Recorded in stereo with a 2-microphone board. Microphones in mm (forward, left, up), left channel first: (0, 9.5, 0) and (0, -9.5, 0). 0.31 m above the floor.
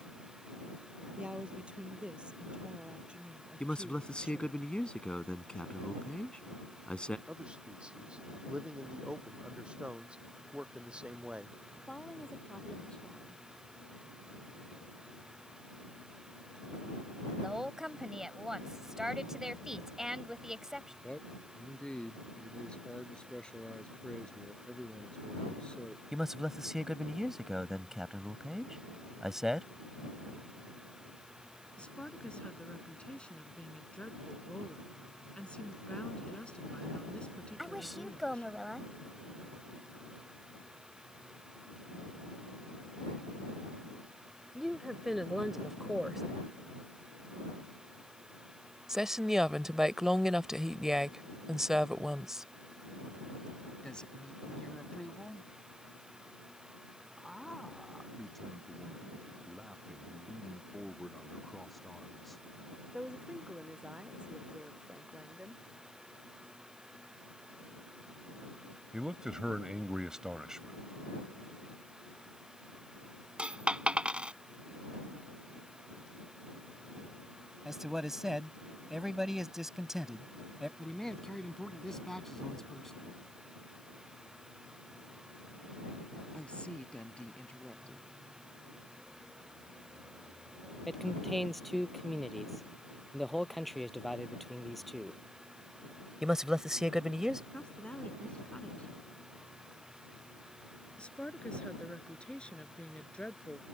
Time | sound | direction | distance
1.2 | a woman speaking | 60° right (ahead or behind) | ?
3.6 | a man speaking | 55° left (ahead or behind) | ?
7.3 | a man speaking | 60° right (ahead or behind) | ?
11.9 | a woman speaking | 50° left (ahead or behind) | ?
17.4 | a woman speaking | 30° right (ahead or behind) | ?
21.0 | a man speaking | 55° left (ahead or behind) | ?
26.1 | a man speaking | 20° right (ahead or behind) | ?
31.8 | a woman speaking | 65° left (ahead or behind) | ?
37.6 | a woman speaking | centre (ahead or behind) | ?
44.5 | a woman speaking | 20° right (ahead or behind) | ?
48.9 | a woman speaking | 25° right (ahead or behind) | ?
53.8 | a man speaking | 50° left (ahead or behind) | ?
57.2 | a man speaking | 10° left (ahead or behind) | ?
62.9 | a woman speaking | 60° right (ahead or behind) | ?
68.9 | a man speaking | 35° right (ahead or behind) | ?
73.4 | a dropped coin | 70° right (ahead or behind) | ?
77.7 | a man speaking | 20° right (ahead or behind) | ?
80.8 | a man speaking | 25° left (ahead or behind) | ?
86.3 | a woman speaking | 70° left (ahead or behind) | ?
90.9 | a man speaking | 5° left (ahead or behind) | ?
96.2 | a man speaking | 30° right (ahead or behind) | ?
97.5 | a woman speaking | 70° left (ahead or behind) | ?
101.0 | a woman speaking | 65° left (ahead or behind) | ?